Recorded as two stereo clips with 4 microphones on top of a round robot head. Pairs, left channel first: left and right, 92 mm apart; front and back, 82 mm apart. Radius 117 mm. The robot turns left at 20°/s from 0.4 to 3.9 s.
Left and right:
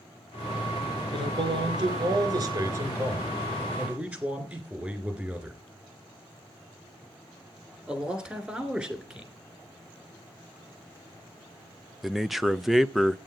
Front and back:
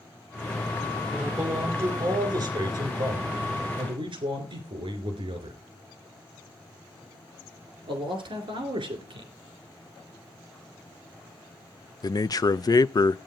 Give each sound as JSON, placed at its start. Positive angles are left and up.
{"t": 1.1, "sound": "a man speaking", "azimuth_deg": -105, "distance_m": 3.5}
{"t": 7.9, "sound": "a man speaking", "azimuth_deg": -170, "distance_m": 3.0}
{"t": 12.0, "sound": "a man speaking", "azimuth_deg": -5, "distance_m": 0.5}